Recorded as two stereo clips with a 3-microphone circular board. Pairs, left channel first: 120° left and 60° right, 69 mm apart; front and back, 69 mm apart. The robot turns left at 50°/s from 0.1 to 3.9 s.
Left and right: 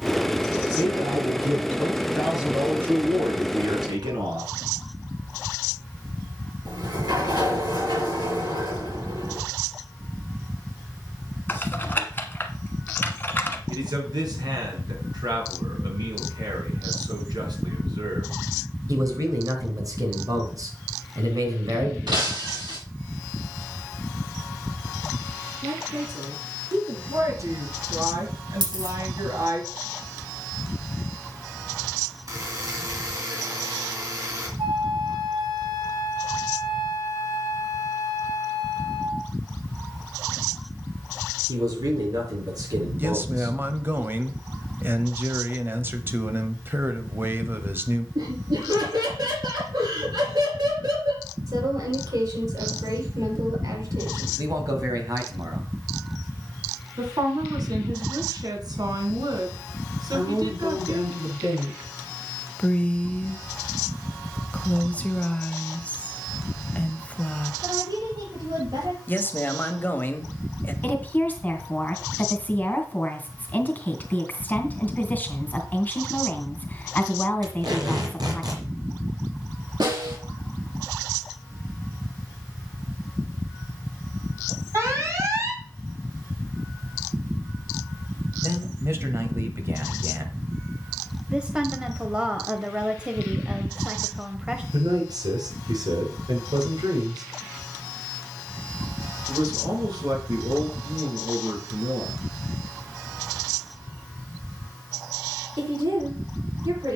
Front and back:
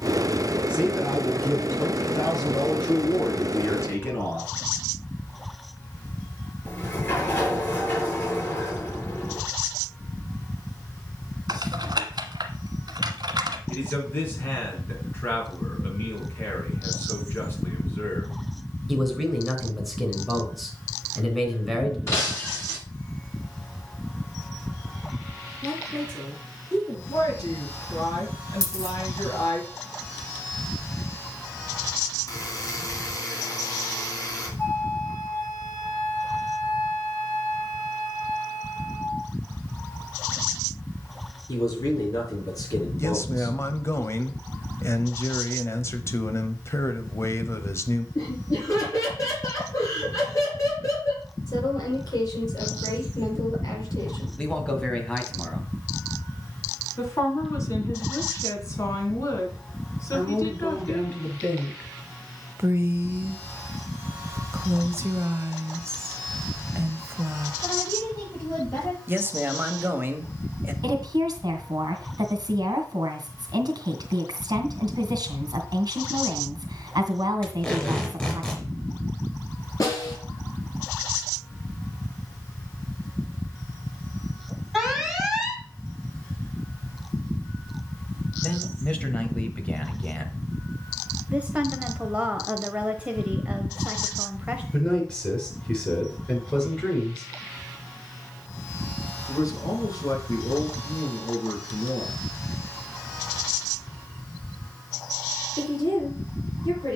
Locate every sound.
0.7 s a man speaking: 105° left, 3.5 m; by 4.5 s 55° right, 3.5 m
6.7 s a sliding door: 60° right, 7 m
11.5 s typing on a keyboard: straight behind, 1.2 m
13.7 s a man speaking: 60° right, 4 m
18.9 s a man speaking: 90° right, 3 m
22.1 s breaking glass: 50° right, 6.5 m
25.6 s a woman speaking: 70° right, 4 m
27.1 s a woman speaking: 20° right, 4.5 m
28.6 s a dropped coin: 45° right, 6 m
32.3 s a buzzer: 30° right, 3.5 m
34.6 s a flute: 65° right, 5.5 m
41.5 s a man speaking: 35° right, 6 m
43.0 s a man speaking: 20° right, 1.2 m
48.1 s laughter: 40° right, 4.5 m
51.5 s a woman speaking: 30° right, 5.5 m
54.4 s a man speaking: 75° right, 2.5 m
57.0 s a woman speaking: 40° right, 2.5 m
60.1 s a woman speaking: 65° right, 5 m
62.6 s a woman speaking: 175° left, 1.1 m
67.6 s a woman speaking: 45° right, 6 m
69.1 s a man speaking: 155° left, 1.4 m
70.8 s a woman speaking: 175° right, 2 m
77.4 s tape being pulled: 75° right, 4 m
79.8 s a snare drum: 40° right, 5.5 m
84.7 s an alarm: 95° right, 3 m
88.4 s a man speaking: 60° right, 1.6 m
91.3 s a woman speaking: 125° right, 1.0 m
94.7 s a man speaking: 75° right, 4 m
99.3 s a man speaking: 40° right, 3 m
105.6 s a woman speaking: 35° right, 6.5 m